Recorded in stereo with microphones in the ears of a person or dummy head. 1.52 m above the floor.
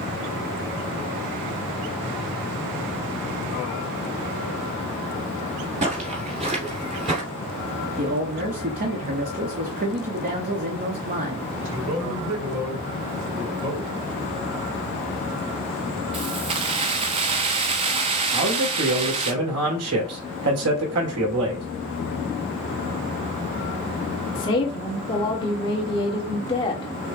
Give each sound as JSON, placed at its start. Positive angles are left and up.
{"t": 5.8, "sound": "footsteps", "side_deg": -35, "distance_m": 1.9}
{"t": 8.0, "sound": "a man speaking", "side_deg": -40, "distance_m": 0.9}
{"t": 11.6, "sound": "a man speaking", "side_deg": -85, "distance_m": 2.5}
{"t": 16.1, "sound": "keys jangling", "side_deg": -30, "distance_m": 0.5}
{"t": 18.3, "sound": "a man speaking", "side_deg": -80, "distance_m": 2.5}
{"t": 24.4, "sound": "a woman speaking", "side_deg": 20, "distance_m": 1.2}